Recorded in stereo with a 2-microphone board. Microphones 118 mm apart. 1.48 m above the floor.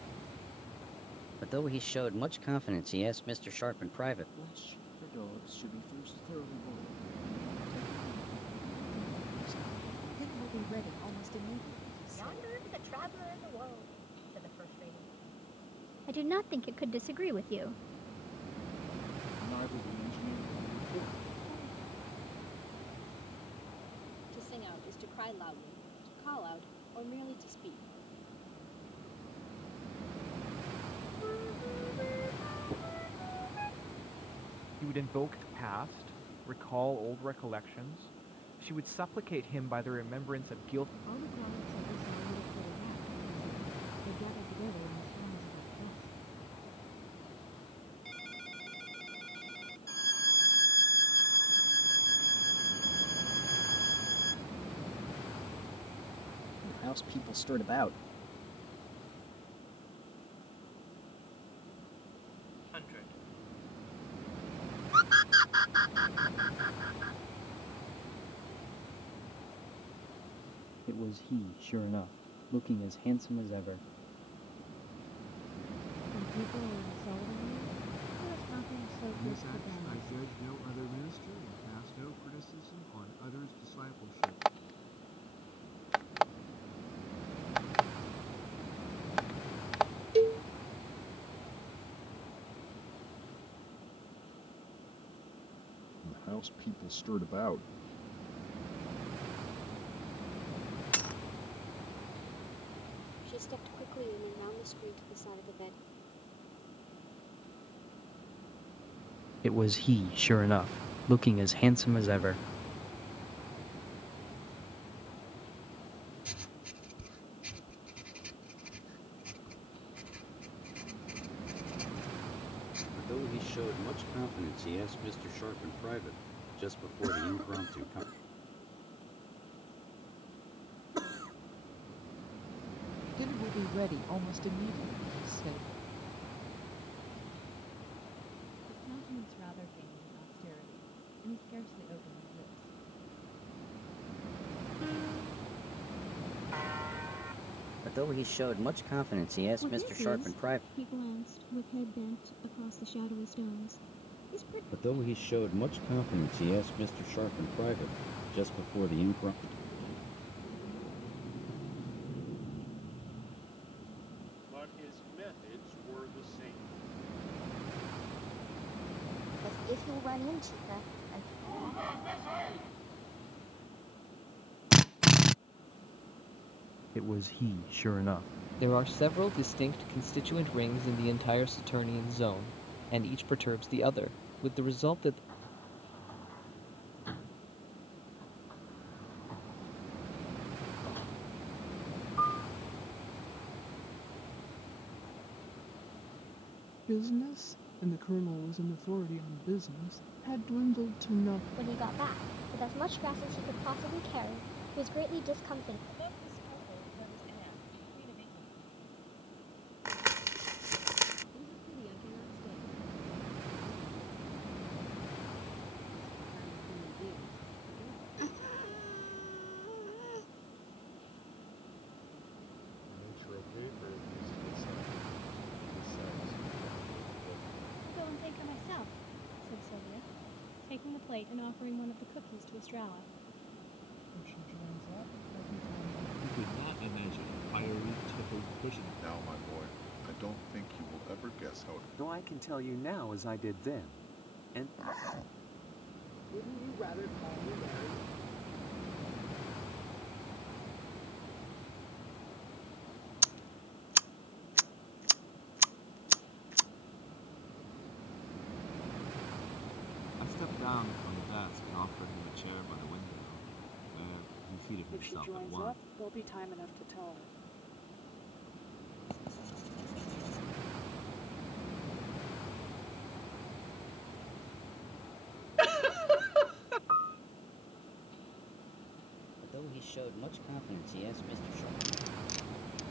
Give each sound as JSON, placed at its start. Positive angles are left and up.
{"t": 1.4, "sound": "a man speaking", "side_deg": 5}
{"t": 4.4, "sound": "a man speaking", "side_deg": 45}
{"t": 10.2, "sound": "a woman speaking", "side_deg": 30}
{"t": 12.2, "sound": "a woman speaking", "side_deg": -20}
{"t": 16.1, "sound": "a woman speaking", "side_deg": -15}
{"t": 19.4, "sound": "a man speaking", "side_deg": 80}
{"t": 24.3, "sound": "a woman speaking", "side_deg": 55}
{"t": 31.2, "sound": "a flute", "side_deg": 20}
{"t": 32.7, "sound": "a gunshot", "side_deg": -25}
{"t": 34.8, "sound": "a man speaking", "side_deg": -15}
{"t": 41.1, "sound": "a woman speaking", "side_deg": 70}
{"t": 48.0, "sound": "a ringtone", "side_deg": 5}
{"t": 49.9, "sound": "a violin", "side_deg": 25}
{"t": 56.6, "sound": "a man speaking", "side_deg": 40}
{"t": 62.7, "sound": "a man speaking", "side_deg": 15}
{"t": 64.9, "sound": "a scream", "side_deg": -35}
{"t": 70.9, "sound": "a man speaking", "side_deg": 75}
{"t": 76.1, "sound": "a woman speaking", "side_deg": 30}
{"t": 79.1, "sound": "a man speaking", "side_deg": 30}
{"t": 84.2, "sound": "an alarm clock", "side_deg": -5}
{"t": 90.2, "sound": "a cowbell", "side_deg": -55}
{"t": 96.0, "sound": "a man speaking", "side_deg": 45}
{"t": 100.9, "sound": "a dropped coin", "side_deg": 15}
{"t": 103.2, "sound": "a woman speaking", "side_deg": 55}
{"t": 109.4, "sound": "a man speaking", "side_deg": 5}
{"t": 116.2, "sound": "writing", "side_deg": -10}
{"t": 123.0, "sound": "a man speaking", "side_deg": 5}
{"t": 127.0, "sound": "a cough", "side_deg": -35}
{"t": 133.2, "sound": "a woman speaking", "side_deg": -40}
{"t": 138.7, "sound": "a woman speaking", "side_deg": 10}
{"t": 144.8, "sound": "a piano", "side_deg": -15}
{"t": 146.5, "sound": "a buzzer", "side_deg": -20}
{"t": 147.8, "sound": "a man speaking", "side_deg": -20}
{"t": 149.6, "sound": "a woman speaking", "side_deg": 60}
{"t": 154.7, "sound": "a man speaking", "side_deg": 85}
{"t": 159.4, "sound": "a sliding door", "side_deg": 85}
{"t": 164.5, "sound": "a man speaking", "side_deg": 0}
{"t": 169.4, "sound": "a woman speaking", "side_deg": -30}
{"t": 171.4, "sound": "a shout", "side_deg": -10}
{"t": 174.7, "sound": "a drill", "side_deg": -5}
{"t": 176.9, "sound": "a man speaking", "side_deg": 20}
{"t": 178.6, "sound": "a man speaking", "side_deg": 55}
{"t": 185.3, "sound": "a sliding door", "side_deg": 15}
{"t": 192.2, "sound": "a piano", "side_deg": 15}
{"t": 196.9, "sound": "a woman speaking", "side_deg": 25}
{"t": 201.6, "sound": "a woman speaking", "side_deg": -40}
{"t": 205.9, "sound": "a woman speaking", "side_deg": 70}
{"t": 209.8, "sound": "crumpling", "side_deg": -25}
{"t": 211.3, "sound": "a woman speaking", "side_deg": -5}
{"t": 218.2, "sound": "a scream", "side_deg": 90}
{"t": 222.9, "sound": "a man speaking", "side_deg": 45}
{"t": 227.8, "sound": "a woman speaking", "side_deg": 70}
{"t": 234.1, "sound": "a woman speaking", "side_deg": 75}
{"t": 236.2, "sound": "a man speaking", "side_deg": 80}
{"t": 239.0, "sound": "a man speaking", "side_deg": 0}
{"t": 242.0, "sound": "a man speaking", "side_deg": 20}
{"t": 244.8, "sound": "a zipper", "side_deg": 30}
{"t": 246.3, "sound": "a woman speaking", "side_deg": 30}
{"t": 253.2, "sound": "ticking", "side_deg": -20}
{"t": 260.2, "sound": "a man speaking", "side_deg": 50}
{"t": 264.9, "sound": "a woman speaking", "side_deg": 15}
{"t": 269.1, "sound": "writing", "side_deg": 60}
{"t": 275.6, "sound": "a giggle", "side_deg": -5}
{"t": 276.9, "sound": "a piano", "side_deg": -40}
{"t": 279.4, "sound": "a man speaking", "side_deg": 75}
{"t": 281.8, "sound": "cutlery clinking", "side_deg": 10}